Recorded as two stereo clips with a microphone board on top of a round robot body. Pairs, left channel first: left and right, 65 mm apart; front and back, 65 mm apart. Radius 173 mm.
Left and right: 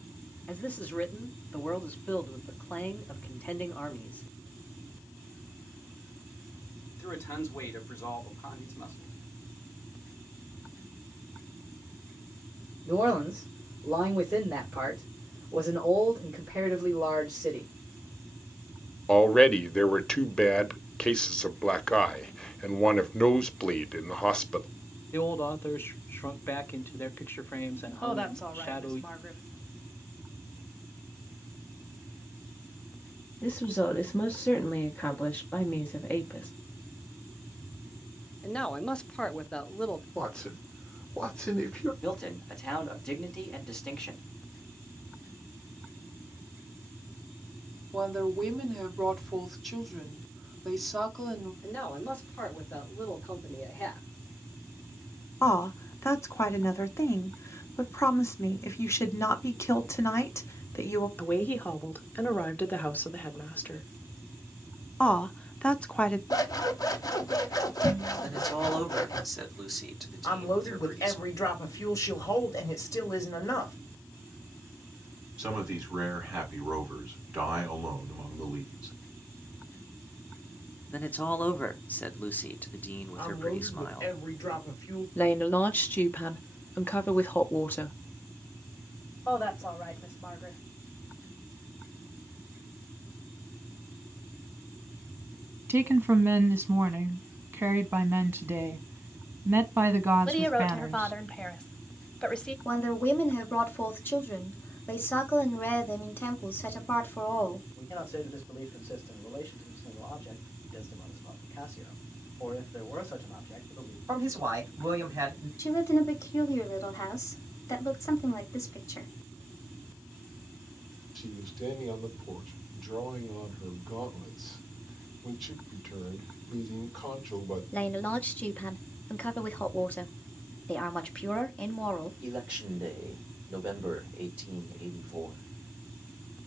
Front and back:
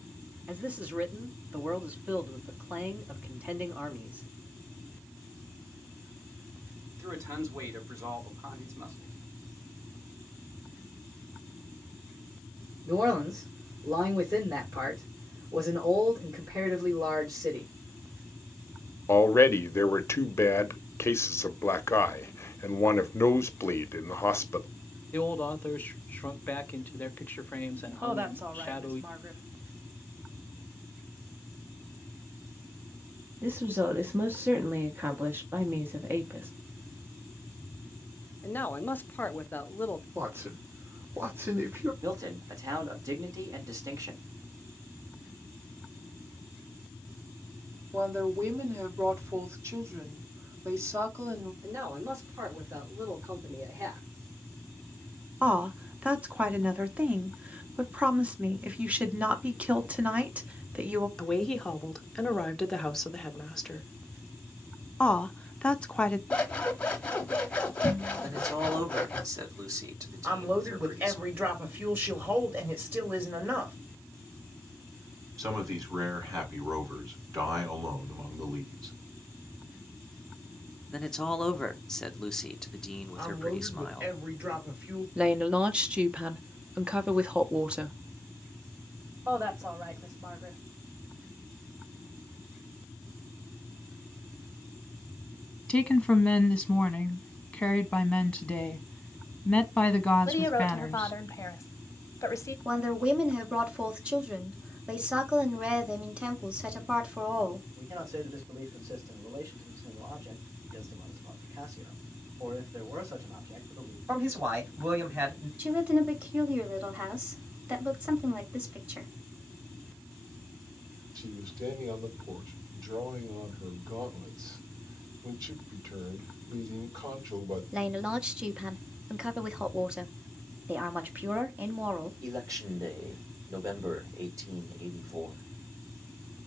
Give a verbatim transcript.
As this is written, the world is filled with the clang of contending armies. Threw a ton's weight of resolve upon his muscle. New Orleans, lying within that part, was an old and comparatively large city. Already there were two bad cases of black eye and one of nosebleed in the hospital. The old authors sh- shrunk back into their picture frames and hung oh, that's all right, shadowy... Miss Margaret. This result is most certainly accomplished by means of Apis. And now I must part with that little... Watson, Watson, if you're... Milton, a town of dignity and distinction. When their women have brought forth children, they suckle and... And now I must part with that little company I have. Ah, that's quite another thing. But promise me, if you should not be killed tonight, that you will... Away he hobbled and arrived at the house of the headmaster. Ah, that's quite a... Then it's all over, said Lucy to the team. I'm loaded with every drop of fuel she'll hold, and it still isn't enough. Some of these rare, happy rovers die alone among the leaves. Then it's all over, said Lucy to the dean with I'm her pretty smile. With every drop of fuel... Lay in a large stew pan and cover with hot water. Oh, that's all right, Miss Margaret. Taken from men this morning, carried by men today, met by the gods Lydia with banners. Lydia wrote to her father in Paris, but received... When their women have brought forth children, they suckle and rear them in temples set apart for all. We cannot say that this belief consists in relation to the single object, Desdemona's love for Cassio, or if there were such an object, the belief... From his wife, William had... She lived in a peculiar little house that looked something like this picture. She was standing on the porch, drawing on her gauntlets, when Chick returned, leading Concho by... Lay in a large stew pan and cover with hot water. They are much purer and moral. Election Day, November eighteen eighty-four.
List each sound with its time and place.
0.5 s a man speaking: 135° left, 1.2 m
6.9 s a man speaking: 140° left, 1.7 m
12.8 s a man speaking: 165° right, 2.5 m
19.1 s a man speaking: 20° left, 0.9 m
25.1 s a man speaking: 50° left, 0.9 m
28.0 s a woman speaking: 160° left, 1.1 m
33.4 s a woman speaking: 145° left, 1.0 m
38.4 s a man speaking: 25° left, 0.8 m
40.1 s a man speaking: 160° left, 1.6 m
42.0 s a man speaking: 165° left, 1.8 m
47.9 s a woman speaking: straight behind, 1.7 m
51.6 s a man speaking: 150° left, 2 m
55.4 s a woman speaking: 115° left, 1.0 m
61.2 s a woman speaking: 75° left, 1.1 m
65.0 s a woman speaking: 45° left, 0.8 m
66.3 s scissors: 70° left, 0.9 m
68.2 s a man speaking: straight behind, 2 m
70.2 s a man speaking: 125° left, 1.9 m
75.4 s a man speaking: 160° right, 3 m
80.9 s a man speaking: 70° left, 0.9 m
83.2 s a man speaking: 120° left, 3 m
85.2 s a woman speaking: 120° left, 0.9 m
89.2 s a woman speaking: 140° left, 2 m
95.7 s a woman speaking: 70° right, 1.1 m
100.2 s a woman speaking: 20° left, 1.0 m
102.7 s a woman speaking: 120° left, 1.4 m
107.8 s a man speaking: 145° left, 2 m
114.1 s a man speaking: 135° right, 2.5 m
115.6 s a woman speaking: 120° left, 1.9 m
121.2 s a man speaking: straight behind, 3.5 m
127.7 s a woman speaking: 120° left, 0.9 m
130.7 s a woman speaking: 150° left, 1.1 m
132.2 s a man speaking: 155° right, 2.5 m